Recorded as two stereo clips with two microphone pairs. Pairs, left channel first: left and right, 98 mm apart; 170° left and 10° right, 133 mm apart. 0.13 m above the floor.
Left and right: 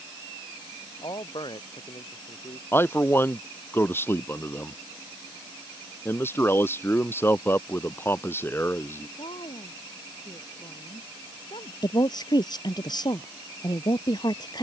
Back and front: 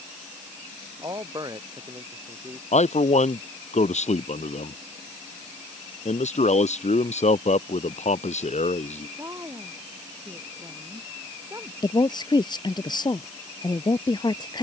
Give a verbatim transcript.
I'll burn it. Such an interesting piece. I, for one, go to sleep under them. And Mister Ellis drew himself up with a pompous air as he... Fire! He exclaimed. It won't screech under the saw, and it won't be hard to cut.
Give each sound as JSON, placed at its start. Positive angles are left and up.
{"t": 1.0, "sound": "a man speaking", "azimuth_deg": 50}
{"t": 2.7, "sound": "a man speaking", "azimuth_deg": 155}
{"t": 9.2, "sound": "a woman speaking", "azimuth_deg": 60}
{"t": 11.8, "sound": "a woman speaking", "azimuth_deg": 120}